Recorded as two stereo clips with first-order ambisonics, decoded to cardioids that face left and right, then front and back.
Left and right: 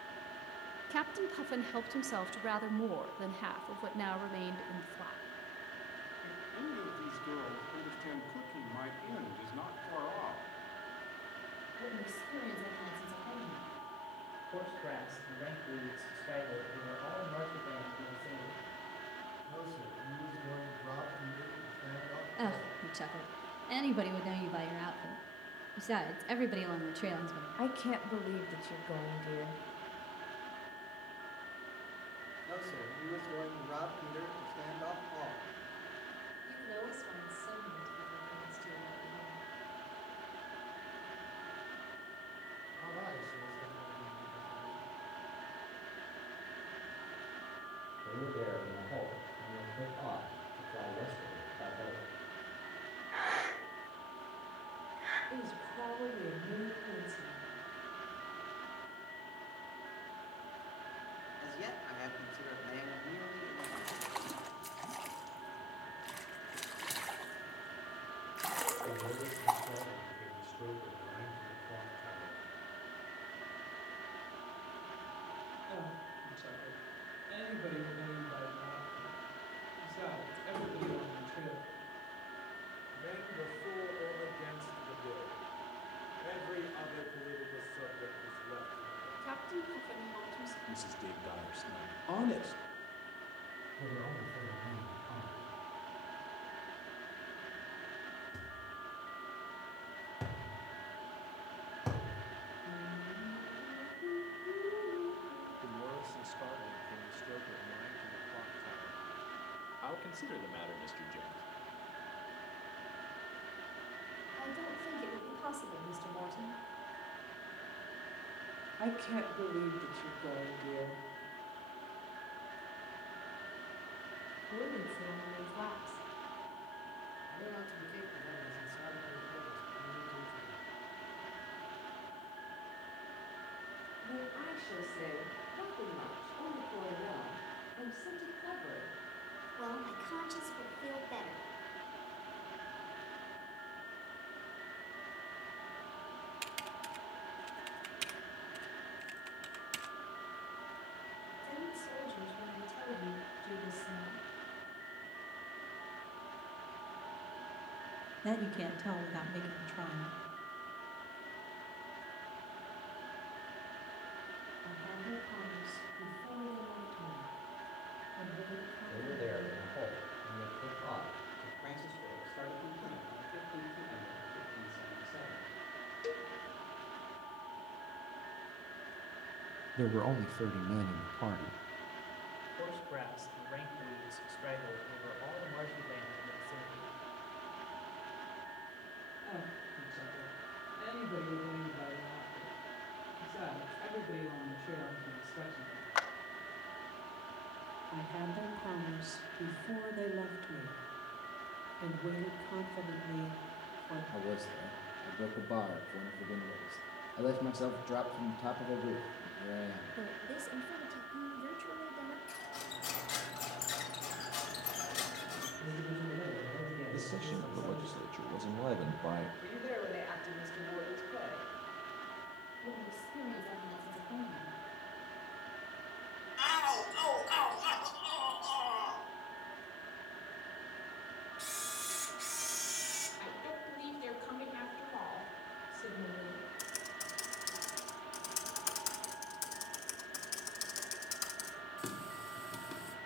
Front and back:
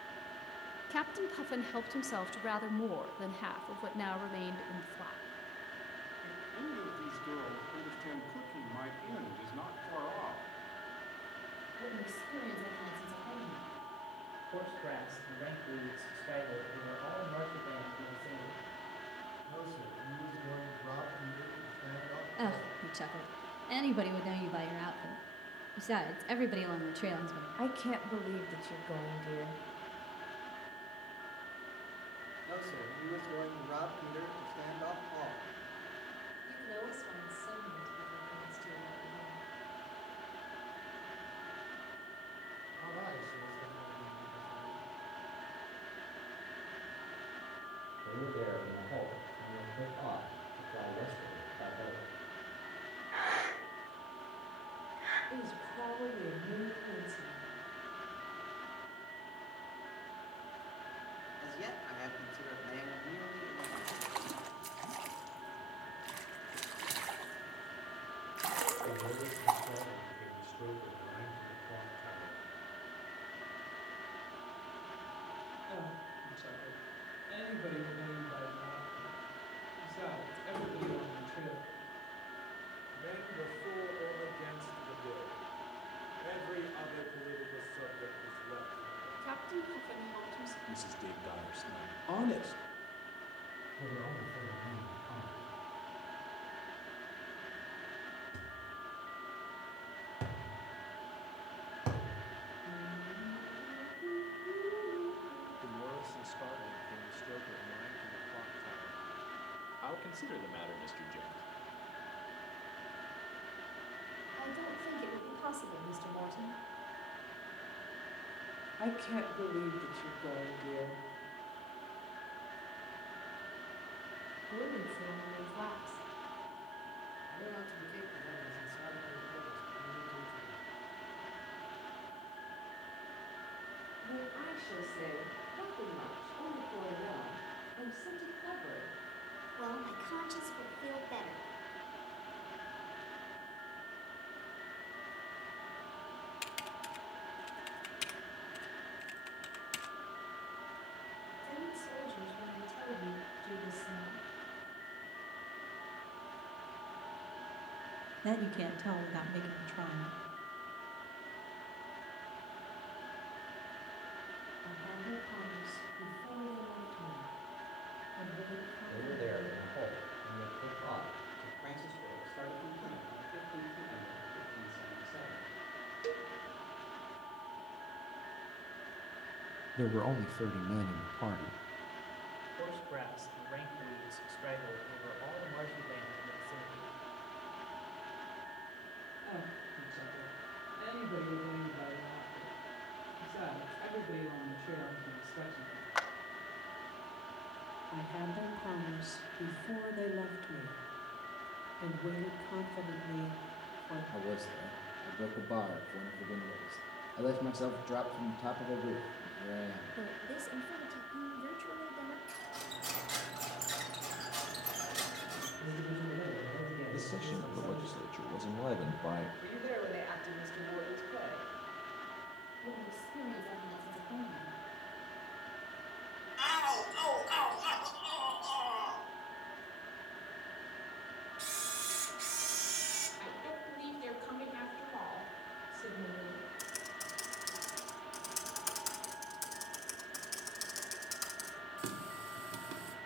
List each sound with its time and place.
0.9 s a woman speaking: 65° right, 0.5 m
6.2 s a man speaking: 90° left, 1.6 m
11.8 s a woman speaking: 90° left, 6 m
14.5 s a man speaking: 155° left, 3.5 m
19.5 s a man speaking: 150° right, 4.5 m
22.4 s a woman speaking: 135° right, 0.8 m
27.6 s a woman speaking: 95° left, 0.8 m
32.5 s a man speaking: 170° right, 1.7 m
36.5 s a woman speaking: 90° right, 2.5 m
42.7 s a man speaking: 150° right, 4 m
48.0 s a man speaking: 170° right, 4 m
53.1 s breathing: 145° right, 3 m
55.3 s a woman speaking: 130° right, 1.7 m
61.4 s a man speaking: 75° left, 1.7 m
63.6 s a splash: 170° right, 0.7 m
68.8 s a man speaking: 165° right, 3.5 m
75.7 s a woman speaking: 105° right, 4 m
80.5 s tapping: 95° right, 4.5 m
82.9 s a man speaking: 135° left, 2 m
89.2 s a woman speaking: 170° left, 2 m
90.7 s a man speaking: 55° left, 1.4 m
93.8 s a man speaking: 85° right, 3.5 m
98.3 s a thud: straight behind, 2.5 m
102.7 s singing: 105° left, 3.5 m
105.6 s a man speaking: 90° right, 0.9 m
109.8 s a man speaking: 55° left, 1.1 m
114.4 s a woman speaking: 165° right, 3 m
118.8 s a woman speaking: 80° right, 1.6 m
124.5 s a woman speaking: 130° left, 4.5 m
127.3 s a man speaking: 70° left, 3 m
134.0 s a woman speaking: 110° left, 2 m
139.6 s a woman speaking: 160° right, 2 m
146.4 s typing on a keyboard: 50° right, 0.6 m
151.4 s a woman speaking: 80° left, 4.5 m
158.2 s a woman speaking: 175° right, 1.1 m
164.6 s a woman speaking: 110° right, 5 m
168.9 s a man speaking: 165° left, 3 m
171.6 s a man speaking: 95° left, 2 m
176.0 s a cowbell: 150° left, 0.5 m
179.8 s a man speaking: 90° right, 0.5 m
182.6 s a man speaking: 130° left, 2 m
189.2 s a woman speaking: 155° left, 2.5 m
195.9 s a clap: 85° left, 0.6 m
197.9 s a woman speaking: 70° right, 1.5 m
204.1 s a man speaking: 75° left, 0.8 m
210.0 s a woman speaking: 115° right, 0.9 m
212.3 s cutlery clinking: 120° left, 2.5 m
215.6 s a man speaking: 145° right, 4 m
216.9 s a man speaking: 75° right, 0.6 m
219.4 s a woman speaking: 160° left, 3.5 m
222.6 s a woman speaking: 65° left, 2.5 m
226.4 s a shout: 80° left, 3 m
231.4 s a camera shutter: straight behind, 1.7 m
233.2 s a woman speaking: 95° left, 6.5 m
236.6 s typing on a keyboard: 85° left, 1.1 m
241.8 s a running tap: 160° left, 0.9 m